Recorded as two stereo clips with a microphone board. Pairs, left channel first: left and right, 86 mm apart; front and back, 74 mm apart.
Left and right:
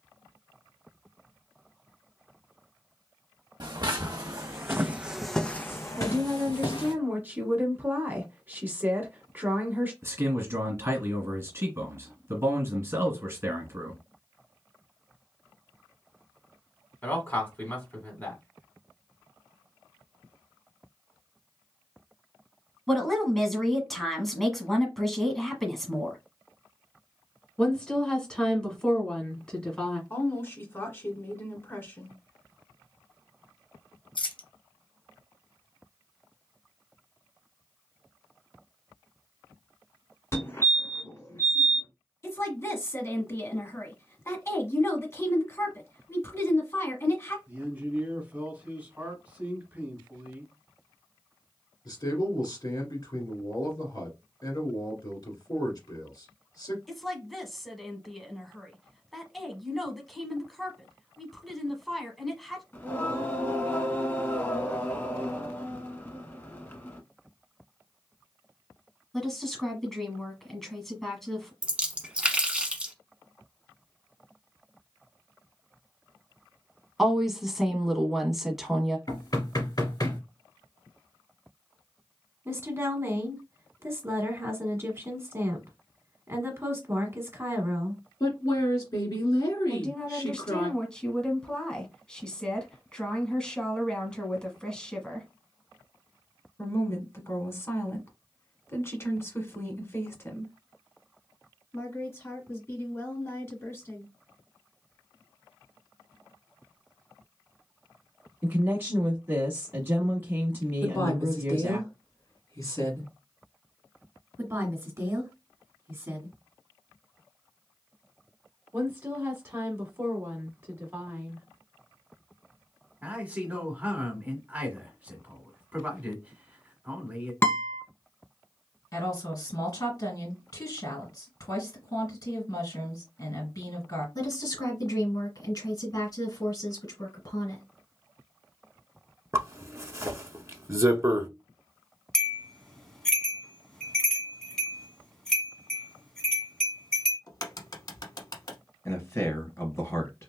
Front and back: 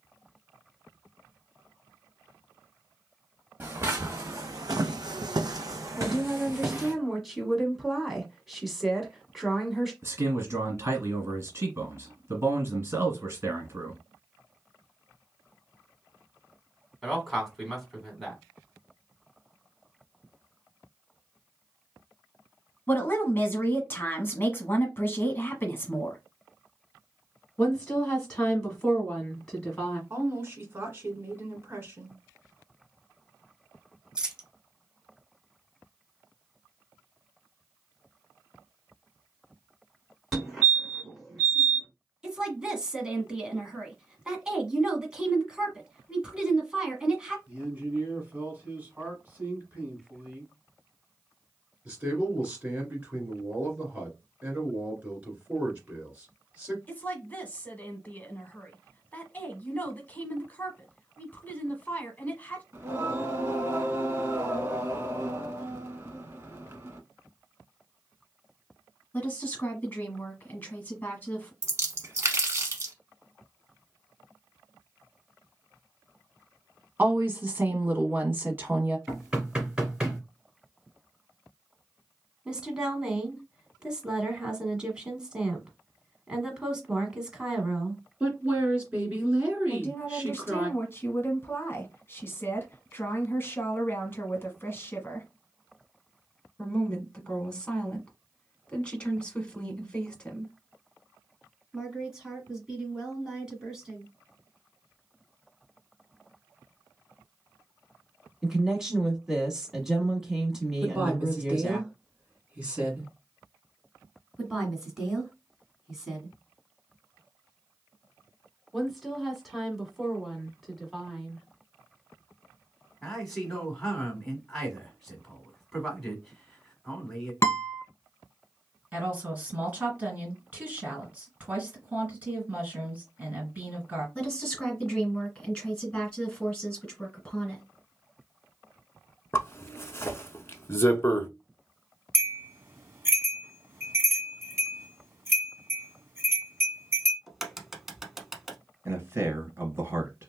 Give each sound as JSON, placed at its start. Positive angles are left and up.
{"t": 3.6, "sound": "footsteps", "azimuth_deg": -125, "distance_m": 1.1}
{"t": 6.0, "sound": "a woman speaking", "azimuth_deg": -95, "distance_m": 1.2}
{"t": 10.0, "sound": "a man speaking", "azimuth_deg": -140, "distance_m": 1.8}
{"t": 17.0, "sound": "a man speaking", "azimuth_deg": 85, "distance_m": 1.6}
{"t": 22.9, "sound": "a woman speaking", "azimuth_deg": 5, "distance_m": 1.2}
{"t": 27.6, "sound": "a woman speaking", "azimuth_deg": 40, "distance_m": 1.3}
{"t": 30.1, "sound": "a woman speaking", "azimuth_deg": 140, "distance_m": 1.5}
{"t": 34.1, "sound": "a dropped coin", "azimuth_deg": 100, "distance_m": 0.8}
{"t": 40.3, "sound": "a fire alarm", "azimuth_deg": 95, "distance_m": 2.5}
{"t": 42.2, "sound": "a woman speaking", "azimuth_deg": 110, "distance_m": 1.3}
{"t": 47.5, "sound": "a man speaking", "azimuth_deg": -145, "distance_m": 1.9}
{"t": 51.9, "sound": "a man speaking", "azimuth_deg": 110, "distance_m": 2.0}
{"t": 56.9, "sound": "a woman speaking", "azimuth_deg": 0, "distance_m": 1.0}
{"t": 62.7, "sound": "singing", "azimuth_deg": 140, "distance_m": 1.0}
{"t": 69.1, "sound": "a woman speaking", "azimuth_deg": 5, "distance_m": 1.5}
{"t": 71.6, "sound": "a splash", "azimuth_deg": -160, "distance_m": 0.8}
{"t": 77.0, "sound": "a woman speaking", "azimuth_deg": -175, "distance_m": 1.1}
{"t": 79.1, "sound": "knocking", "azimuth_deg": 105, "distance_m": 2.0}
{"t": 82.5, "sound": "a woman speaking", "azimuth_deg": -115, "distance_m": 1.3}
{"t": 88.2, "sound": "a woman speaking", "azimuth_deg": 105, "distance_m": 2.0}
{"t": 89.7, "sound": "a woman speaking", "azimuth_deg": 15, "distance_m": 1.1}
{"t": 96.6, "sound": "a woman speaking", "azimuth_deg": 60, "distance_m": 1.2}
{"t": 101.7, "sound": "a woman speaking", "azimuth_deg": 105, "distance_m": 1.7}
{"t": 108.4, "sound": "a woman speaking", "azimuth_deg": -110, "distance_m": 1.0}
{"t": 110.8, "sound": "a woman speaking", "azimuth_deg": 115, "distance_m": 2.0}
{"t": 114.4, "sound": "a woman speaking", "azimuth_deg": -105, "distance_m": 1.8}
{"t": 118.7, "sound": "a woman speaking", "azimuth_deg": -90, "distance_m": 1.3}
{"t": 123.0, "sound": "a man speaking", "azimuth_deg": -75, "distance_m": 1.3}
{"t": 127.4, "sound": "a guitar", "azimuth_deg": 35, "distance_m": 1.0}
{"t": 128.9, "sound": "a woman speaking", "azimuth_deg": 115, "distance_m": 2.5}
{"t": 134.2, "sound": "a woman speaking", "azimuth_deg": 75, "distance_m": 2.5}
{"t": 139.3, "sound": "a zipper", "azimuth_deg": -45, "distance_m": 0.6}
{"t": 142.1, "sound": "a bell", "azimuth_deg": 165, "distance_m": 2.0}
{"t": 147.3, "sound": "a crack", "azimuth_deg": 95, "distance_m": 0.6}
{"t": 148.8, "sound": "a man speaking", "azimuth_deg": 135, "distance_m": 1.8}